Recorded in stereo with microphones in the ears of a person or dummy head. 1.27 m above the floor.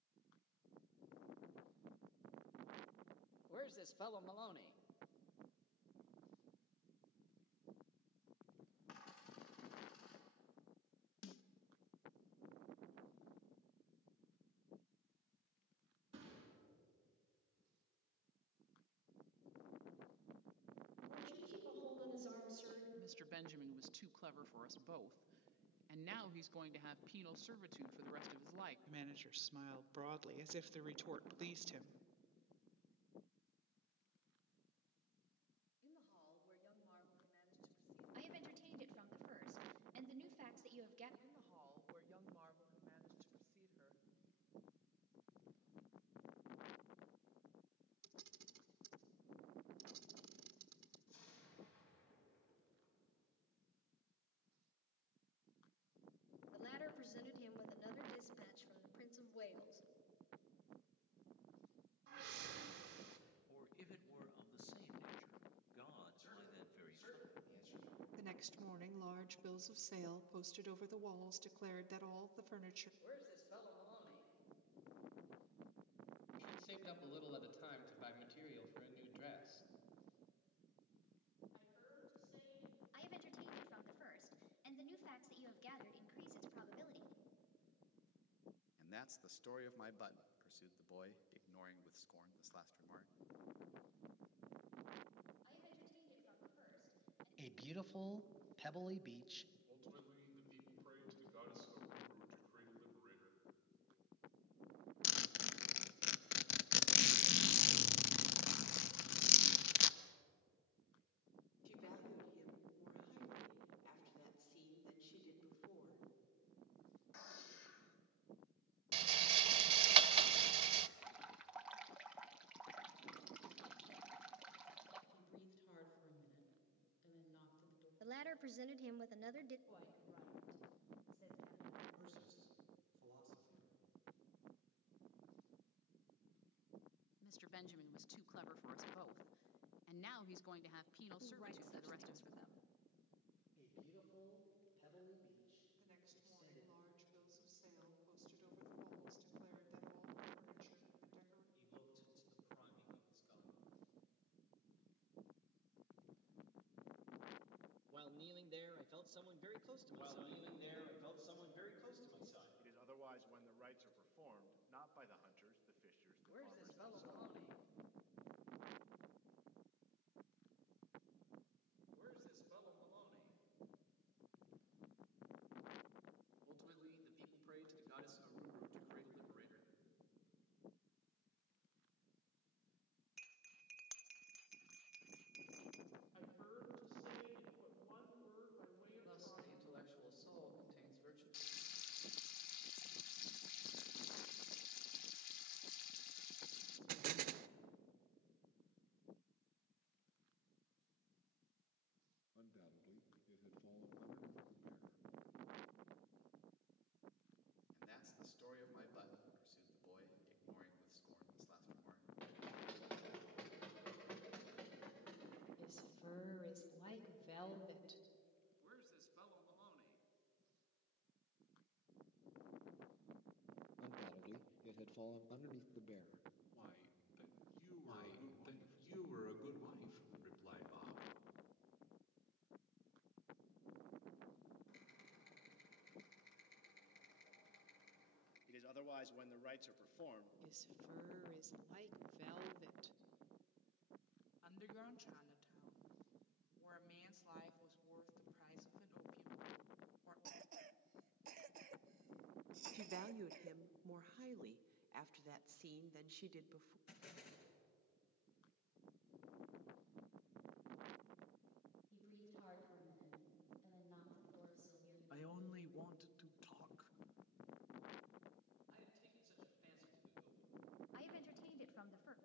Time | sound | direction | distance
3.5 | a man speaking | 25° left (ahead or behind) | 0.5 m
8.9 | a dropped coin | 70° left (ahead or behind) | 5.5 m
11.2 | a snare drum | 75° left (ahead or behind) | 0.9 m
16.1 | a thud | 25° right (ahead or behind) | 7.5 m
21.0 | a woman speaking | 45° right (ahead or behind) | 7.5 m
23.0 | a woman speaking | 55° right (ahead or behind) | 0.6 m
28.9 | a woman speaking | 35° right (ahead or behind) | 0.6 m
35.8 | a woman speaking | 70° left (ahead or behind) | 2.0 m
38.1 | a woman speaking | 30° right (ahead or behind) | 1.2 m
41.2 | a woman speaking | 5° right (ahead or behind) | 1.4 m
48.0 | a camera shutter | 65° right (ahead or behind) | 1.3 m
51.1 | an explosion | 80° left | 5.5 m
56.5 | a woman speaking | 65° left (ahead or behind) | 1.8 m
62.1 | a whoosh | 50° right (ahead or behind) | 2 m
63.5 | a man speaking | 60° left (ahead or behind) | 1.3 m
66.2 | a man speaking | 90° left | 7.5 m
68.2 | a woman speaking | 75° right (ahead or behind) | 0.7 m
73.0 | a man speaking | 60° left (ahead or behind) | 2.5 m
76.4 | a man speaking | 50° left (ahead or behind) | 2 m
81.5 | a woman speaking | 30° left (ahead or behind) | 7.5 m
82.9 | a woman speaking | 65° left (ahead or behind) | 1.7 m
88.8 | a man speaking | 65° left (ahead or behind) | 0.5 m
95.4 | a woman speaking | 30° left (ahead or behind) | 7.5 m
97.4 | a man speaking | 5° right (ahead or behind) | 0.8 m
99.7 | a man speaking | 20° right (ahead or behind) | 5 m
105.0 | a zipper | 65° left (ahead or behind) | 0.7 m
111.7 | a woman speaking | 80° left | 5.5 m
117.1 | a gunshot | 65° left (ahead or behind) | 2 m
118.9 | a rattle | 35° right (ahead or behind) | 0.7 m
121.0 | dripping | centre (ahead or behind) | 1.1 m
125.1 | a woman speaking | 55° left (ahead or behind) | 6 m
128.0 | a woman speaking | 55° right (ahead or behind) | 0.6 m
129.7 | a woman speaking | 40° left (ahead or behind) | 5 m
132.0 | a man speaking | 65° right (ahead or behind) | 9.5 m
137.2 | a woman speaking | 65° left (ahead or behind) | 0.5 m
141.2 | a woman speaking | 85° left | 1.4 m
143.6 | a man speaking | 40° left (ahead or behind) | 3 m
145.8 | a woman speaking | 35° right (ahead or behind) | 4.5 m
151.5 | a man speaking | 85° left | 7.5 m
157.9 | a man speaking | 30° right (ahead or behind) | 0.7 m
160.0 | a man speaking | 30° left (ahead or behind) | 4 m
162.6 | a man speaking | 5° right (ahead or behind) | 1.4 m
166.3 | a man speaking | 75° left (ahead or behind) | 1.9 m
171.9 | a man speaking | 55° right (ahead or behind) | 4 m
176.4 | a man speaking | 55° right (ahead or behind) | 2.5 m
183.2 | cutlery clinking | centre (ahead or behind) | 0.7 m
186.1 | a woman speaking | 35° left (ahead or behind) | 3 m
189.0 | a man speaking | 70° left (ahead or behind) | 5 m
191.3 | frying | 45° left (ahead or behind) | 1.1 m
196.9 | an explosion | 50° right (ahead or behind) | 0.6 m
202.3 | a man speaking | 65° left (ahead or behind) | 1.3 m
207.7 | a man speaking | 75° left (ahead or behind) | 3.5 m
212.2 | running footsteps | 10° left (ahead or behind) | 2.5 m
215.6 | a woman speaking | 35° left (ahead or behind) | 2.5 m
218.6 | a man speaking | 70° right (ahead or behind) | 2.5 m
223.8 | a man speaking | 30° left (ahead or behind) | 0.8 m
226.5 | a man speaking | 80° left | 2 m
227.8 | a man speaking | 75° left (ahead or behind) | 3.5 m
234.7 | typing on a keyboard | 70° left (ahead or behind) | 4.5 m
238.5 | a man speaking | 45° left (ahead or behind) | 0.8 m
240.4 | a woman speaking | 40° right (ahead or behind) | 0.7 m
244.4 | a woman speaking | 85° left | 1.5 m
250.2 | a cough | 50° right (ahead or behind) | 0.7 m
252.7 | a woman speaking | 45° right (ahead or behind) | 0.6 m
256.9 | an explosion | 60° left (ahead or behind) | 4 m
261.9 | a woman speaking | 40° left (ahead or behind) | 8.5 m
265.1 | a man speaking | 75° left (ahead or behind) | 1.1 m
268.7 | a man speaking | 35° right (ahead or behind) | 5.5 m
270.9 | a woman speaking | 80° left | 0.7 m